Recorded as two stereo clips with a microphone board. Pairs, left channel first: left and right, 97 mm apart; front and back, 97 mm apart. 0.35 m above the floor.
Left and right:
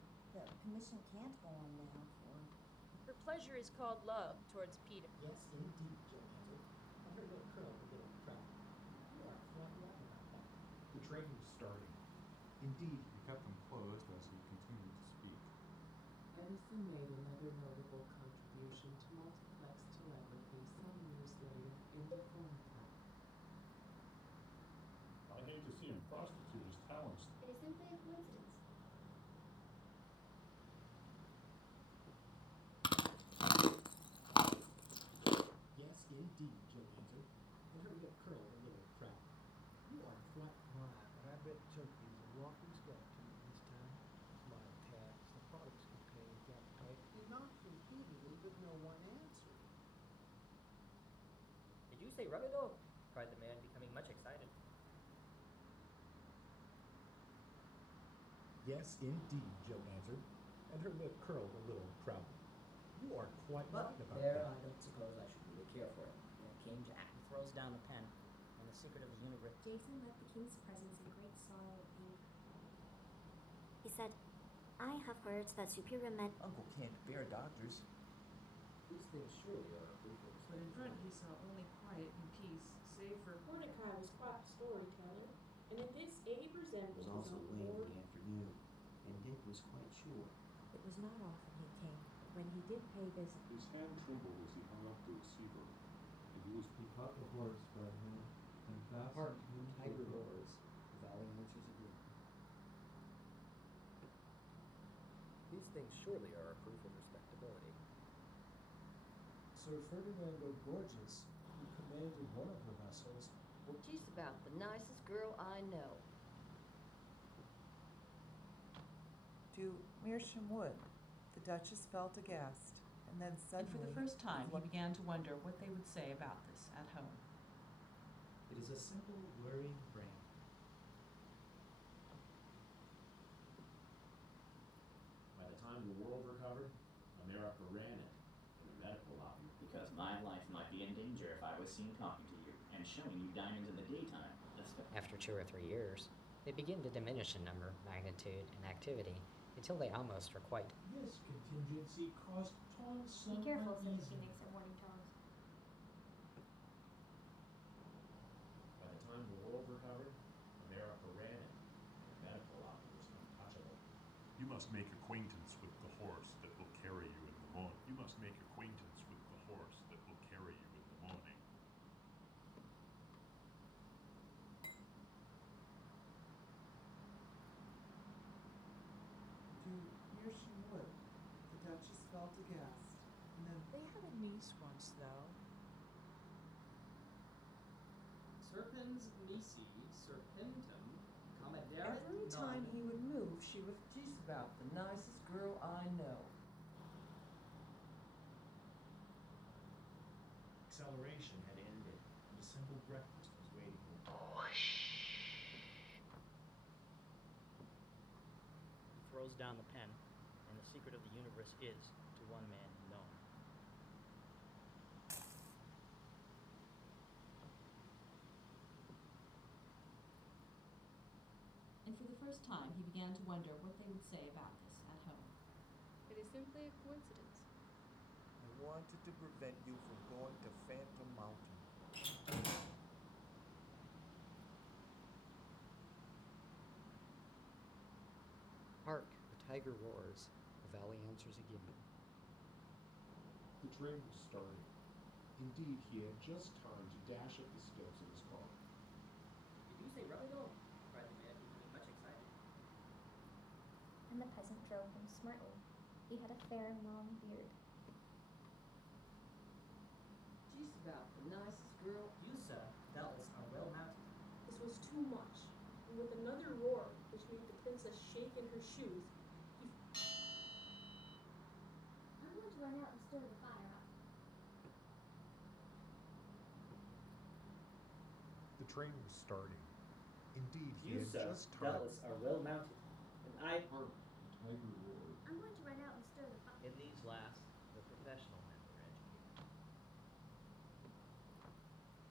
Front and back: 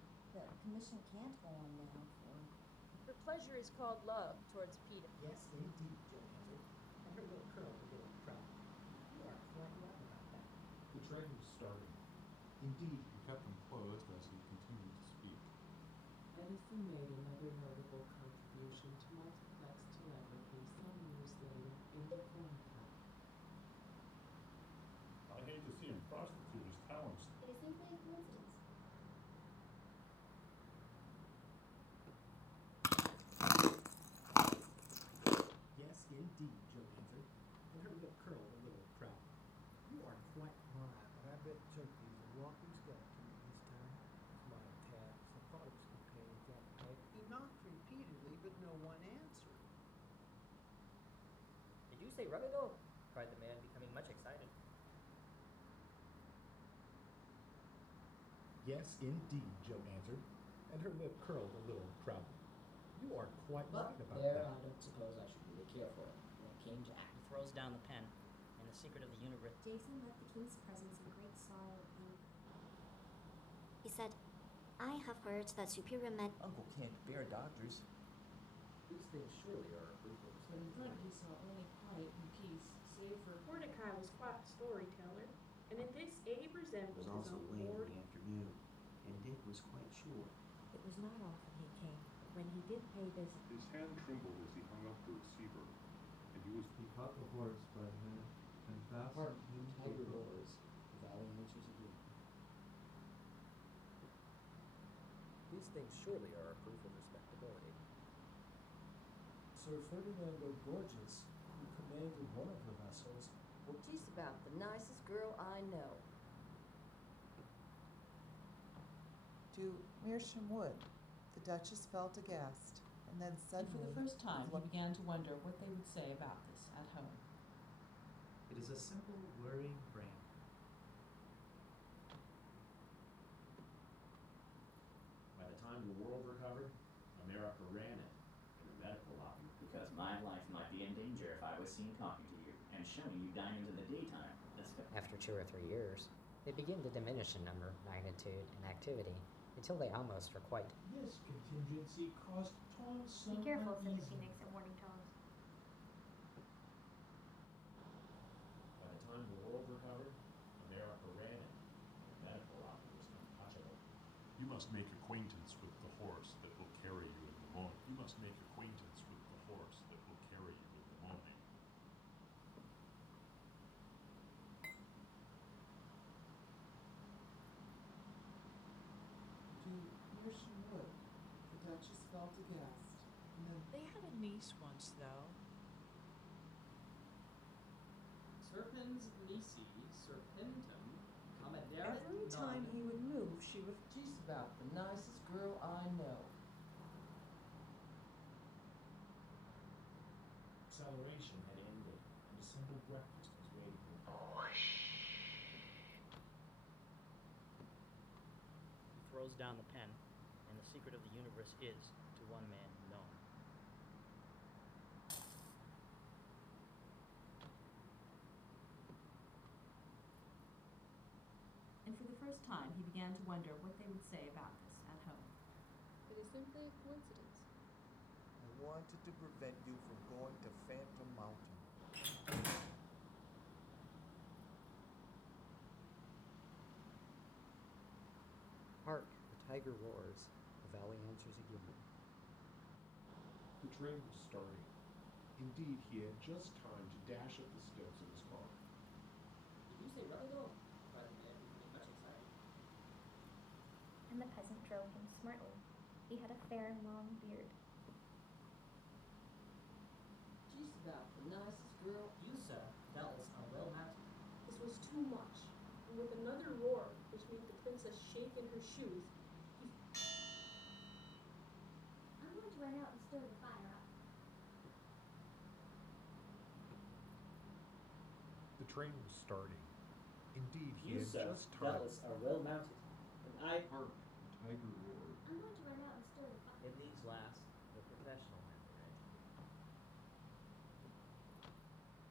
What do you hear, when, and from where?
0.3 s a woman speaking: 135° right, 1.7 m
3.1 s a woman speaking: 5° right, 0.9 m
5.2 s a man speaking: 50° right, 6 m
10.9 s a man speaking: 5° left, 6.5 m
13.1 s a man speaking: 40° right, 2.5 m
16.3 s a woman speaking: 40° right, 3.5 m
22.1 s a cowbell: 75° left, 1.8 m
25.3 s a man speaking: 65° left, 7.5 m
27.4 s a woman speaking: 10° right, 6.5 m
32.8 s chewing: 60° left, 0.7 m
35.7 s a man speaking: 65° right, 3.5 m
40.7 s a man speaking: 150° right, 1.6 m
47.1 s a woman speaking: 85° right, 2 m
51.9 s a man speaking: 140° left, 1.5 m
58.6 s a man speaking: 120° right, 1.5 m
63.7 s a man speaking: 25° left, 5 m
67.1 s a man speaking: 95° right, 1.4 m
69.6 s a woman speaking: 120° left, 3.5 m
73.8 s a woman speaking: 80° left, 1.0 m
76.4 s a man speaking: 135° left, 1.5 m
78.9 s a man speaking: 105° left, 4.5 m
80.5 s a woman speaking: 5° left, 5 m
83.5 s a woman speaking: 85° right, 5 m
86.9 s a man speaking: 80° left, 4 m
90.7 s a woman speaking: 55° right, 1.1 m
93.5 s a man speaking: 75° right, 5.5 m
96.8 s a man speaking: 85° left, 4 m
99.1 s a man speaking: 25° left, 6 m
105.5 s a man speaking: 40° left, 0.9 m
109.6 s a man speaking: 55° left, 1.9 m
113.8 s a woman speaking: 25° left, 1.1 m
119.5 s a woman speaking: 150° left, 1.2 m
123.6 s a woman speaking: 10° right, 2.5 m
128.5 s a man speaking: 80° left, 4 m
135.4 s a man speaking: 40° right, 4.5 m
139.6 s a man speaking: 55° left, 8.5 m
144.9 s a man speaking: 10° right, 1.1 m
150.8 s a man speaking: 40° right, 3.5 m
153.3 s a woman speaking: 105° left, 3 m
158.8 s a man speaking: 35° right, 6.5 m
164.4 s a man speaking: 35° right, 2.0 m
167.9 s a man speaking: 20° right, 2 m
174.6 s cutlery clinking: 105° left, 1.7 m
179.6 s a woman speaking: 30° left, 6.5 m
183.7 s a woman speaking: 90° right, 1.0 m
188.4 s a man speaking: 40° right, 4 m
191.8 s a woman speaking: 130° left, 1.9 m
193.9 s a woman speaking: 35° left, 2.5 m
200.7 s a man speaking: 10° right, 5.5 m
204.1 s a whoosh: 165° left, 1.2 m
208.9 s a man speaking: 135° left, 0.8 m
215.1 s dishes clattering: 35° right, 1.5 m
221.9 s a woman speaking: 70° left, 2.5 m
226.1 s a woman speaking: 175° right, 1.3 m
228.4 s a man speaking: 40° right, 1.1 m
231.9 s a door slam: 105° left, 3.5 m
238.8 s a man speaking: straight ahead, 0.9 m
243.6 s a man speaking: 70° left, 6 m
249.7 s a man speaking: 15° right, 5.5 m
254.1 s a woman speaking: 115° left, 2 m
260.5 s a woman speaking: 35° left, 7 m
262.2 s a man speaking: 135° left, 4 m
264.5 s a woman speaking: 130° left, 4.5 m
269.9 s a bell: 55° left, 5.5 m
272.2 s a woman speaking: 65° left, 5.5 m
278.6 s a man speaking: 125° left, 1.0 m
280.8 s a man speaking: 20° right, 8 m
283.7 s a man speaking: 85° right, 3.5 m
285.2 s a woman speaking: straight ahead, 4.5 m
286.6 s a man speaking: 20° left, 1.7 m